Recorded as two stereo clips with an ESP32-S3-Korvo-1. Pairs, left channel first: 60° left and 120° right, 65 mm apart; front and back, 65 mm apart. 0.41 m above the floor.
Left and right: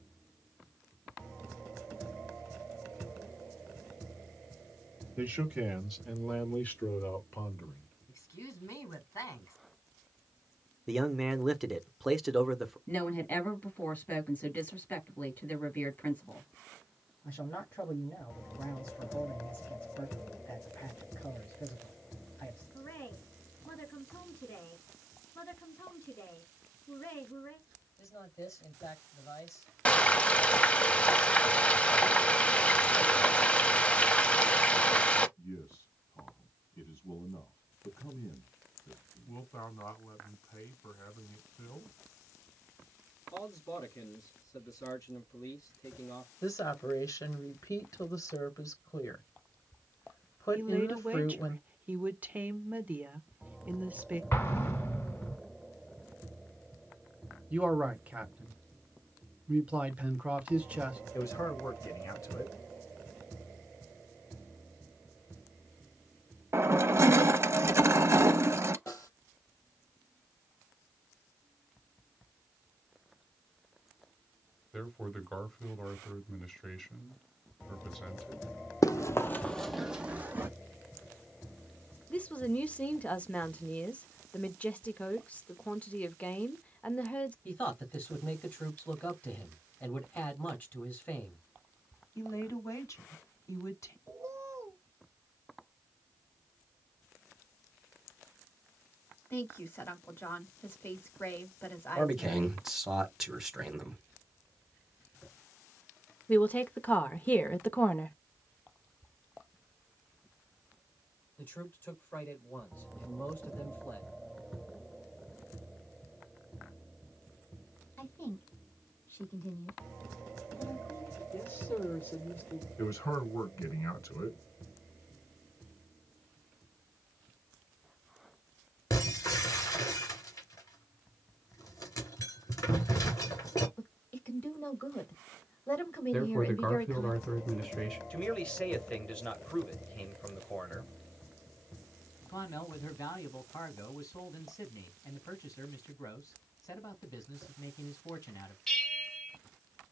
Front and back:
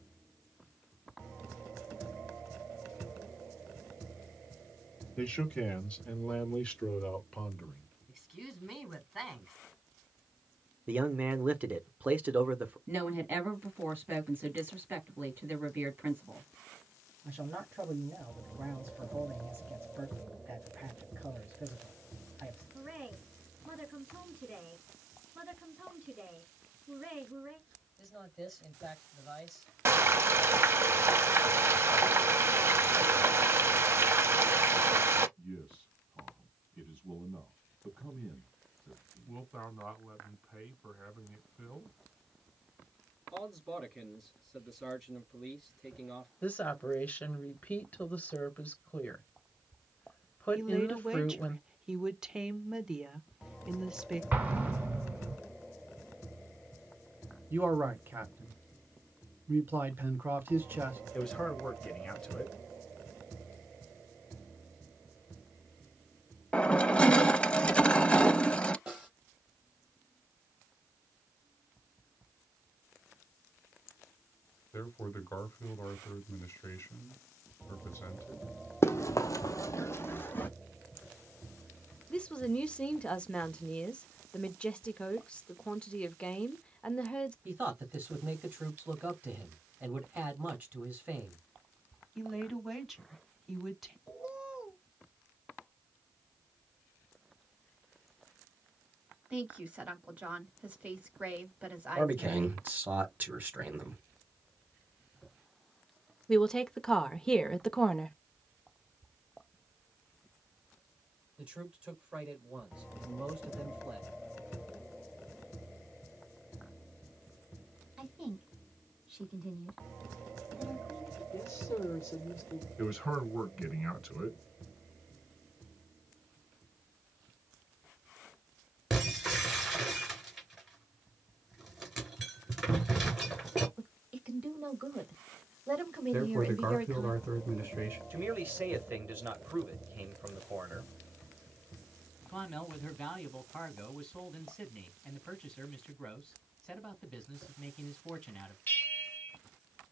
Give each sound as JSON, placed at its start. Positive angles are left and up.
{"t": 5.2, "sound": "a man speaking", "azimuth_deg": -65, "distance_m": 1.5}
{"t": 8.1, "sound": "a woman speaking", "azimuth_deg": 95, "distance_m": 4.0}
{"t": 10.9, "sound": "a man speaking", "azimuth_deg": 155, "distance_m": 0.8}
{"t": 12.9, "sound": "a woman speaking", "azimuth_deg": 120, "distance_m": 3.0}
{"t": 17.2, "sound": "a man speaking", "azimuth_deg": 115, "distance_m": 2.5}
{"t": 22.7, "sound": "a woman speaking", "azimuth_deg": 115, "distance_m": 4.0}
{"t": 28.0, "sound": "a man speaking", "azimuth_deg": 90, "distance_m": 2.5}
{"t": 29.9, "sound": "frying", "azimuth_deg": 130, "distance_m": 0.5}
{"t": 35.4, "sound": "a man speaking", "azimuth_deg": 105, "distance_m": 3.5}
{"t": 39.3, "sound": "a man speaking", "azimuth_deg": 110, "distance_m": 3.0}
{"t": 43.3, "sound": "a man speaking", "azimuth_deg": 90, "distance_m": 4.0}
{"t": 46.4, "sound": "a woman speaking", "azimuth_deg": 65, "distance_m": 1.4}
{"t": 50.5, "sound": "a woman speaking", "azimuth_deg": -120, "distance_m": 0.8}
{"t": 54.3, "sound": "an explosion", "azimuth_deg": 115, "distance_m": 1.4}
{"t": 57.5, "sound": "a man speaking", "azimuth_deg": -175, "distance_m": 1.2}
{"t": 61.1, "sound": "a man speaking", "azimuth_deg": 80, "distance_m": 2.5}
{"t": 66.5, "sound": "crushing", "azimuth_deg": -75, "distance_m": 0.6}
{"t": 68.9, "sound": "a snare drum", "azimuth_deg": 105, "distance_m": 4.0}
{"t": 74.7, "sound": "a man speaking", "azimuth_deg": -30, "distance_m": 1.5}
{"t": 78.8, "sound": "running footsteps", "azimuth_deg": 40, "distance_m": 0.9}
{"t": 82.1, "sound": "a woman speaking", "azimuth_deg": 40, "distance_m": 0.8}
{"t": 87.5, "sound": "a man speaking", "azimuth_deg": 120, "distance_m": 2.0}
{"t": 92.2, "sound": "a woman speaking", "azimuth_deg": 95, "distance_m": 2.0}
{"t": 94.1, "sound": "a bird", "azimuth_deg": -115, "distance_m": 1.5}
{"t": 99.3, "sound": "a woman speaking", "azimuth_deg": 115, "distance_m": 1.8}
{"t": 102.0, "sound": "a man speaking", "azimuth_deg": 160, "distance_m": 1.5}
{"t": 106.3, "sound": "a woman speaking", "azimuth_deg": 70, "distance_m": 0.8}
{"t": 111.4, "sound": "a man speaking", "azimuth_deg": 110, "distance_m": 2.0}
{"t": 118.0, "sound": "a woman speaking", "azimuth_deg": 105, "distance_m": 1.7}
{"t": 121.3, "sound": "a woman speaking", "azimuth_deg": 15, "distance_m": 1.1}
{"t": 122.8, "sound": "a man speaking", "azimuth_deg": 100, "distance_m": 3.5}
{"t": 128.9, "sound": "breaking glass", "azimuth_deg": 95, "distance_m": 2.5}
{"t": 133.8, "sound": "a woman speaking", "azimuth_deg": 115, "distance_m": 1.5}
{"t": 136.1, "sound": "a man speaking", "azimuth_deg": 135, "distance_m": 1.8}
{"t": 138.1, "sound": "a man speaking", "azimuth_deg": 130, "distance_m": 1.5}
{"t": 142.3, "sound": "a man speaking", "azimuth_deg": 80, "distance_m": 2.0}
{"t": 148.7, "sound": "a bell", "azimuth_deg": -15, "distance_m": 0.8}